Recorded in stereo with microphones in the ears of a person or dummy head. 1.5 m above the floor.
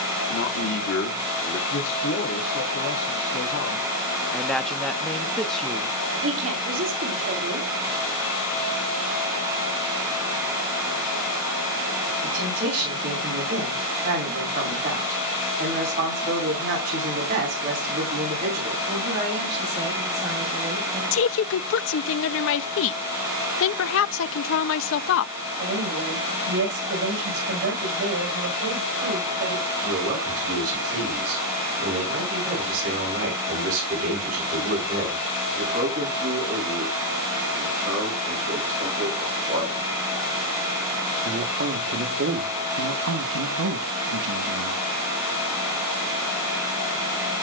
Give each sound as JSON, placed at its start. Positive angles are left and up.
{"t": 0.3, "sound": "a man speaking", "side_deg": 75, "distance_m": 2.0}
{"t": 1.7, "sound": "a man speaking", "side_deg": 60, "distance_m": 3.5}
{"t": 4.3, "sound": "a man speaking", "side_deg": 5, "distance_m": 0.8}
{"t": 6.2, "sound": "a woman speaking", "side_deg": -40, "distance_m": 4.5}
{"t": 12.2, "sound": "a man speaking", "side_deg": -40, "distance_m": 7.0}
{"t": 18.9, "sound": "a woman speaking", "side_deg": -25, "distance_m": 6.0}
{"t": 21.1, "sound": "a woman speaking", "side_deg": 60, "distance_m": 0.5}
{"t": 25.6, "sound": "a woman speaking", "side_deg": -55, "distance_m": 6.0}
{"t": 29.8, "sound": "a man speaking", "side_deg": -40, "distance_m": 6.5}
{"t": 35.5, "sound": "a man speaking", "side_deg": -25, "distance_m": 7.5}
{"t": 41.2, "sound": "a man speaking", "side_deg": -50, "distance_m": 1.7}
{"t": 42.8, "sound": "a man speaking", "side_deg": -80, "distance_m": 1.4}